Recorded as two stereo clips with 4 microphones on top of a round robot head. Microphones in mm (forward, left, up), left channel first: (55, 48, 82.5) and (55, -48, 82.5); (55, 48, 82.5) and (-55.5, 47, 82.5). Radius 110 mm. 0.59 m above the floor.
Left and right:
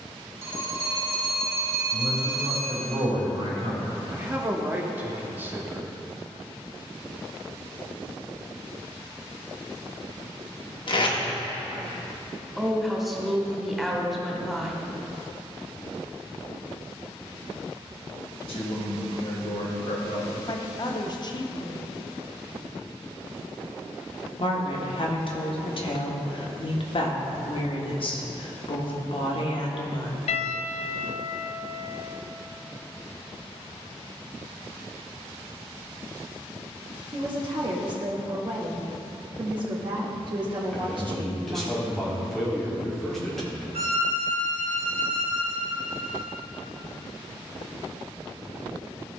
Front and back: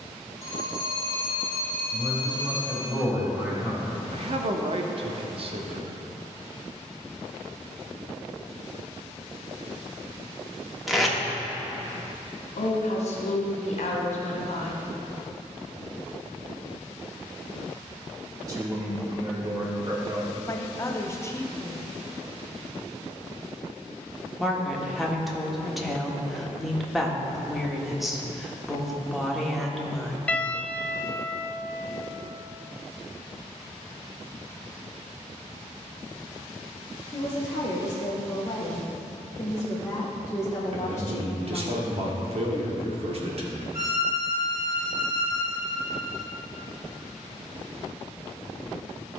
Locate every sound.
0.4 s a phone ringing: 30° right, 2.5 m
1.9 s a man speaking: 95° right, 3.5 m
4.1 s a man speaking: 160° right, 1.0 m
10.9 s tape being pulled: 90° left, 1.8 m
12.6 s a woman speaking: straight ahead, 2.0 m
18.4 s a man speaking: 125° left, 3.5 m
20.5 s a woman speaking: 60° left, 1.2 m
24.4 s a woman speaking: 90° left, 1.7 m
30.3 s a piano: 80° left, 0.6 m
37.1 s a woman speaking: 60° right, 1.7 m
40.7 s a man speaking: 175° left, 2 m
43.7 s a violin: 110° right, 2 m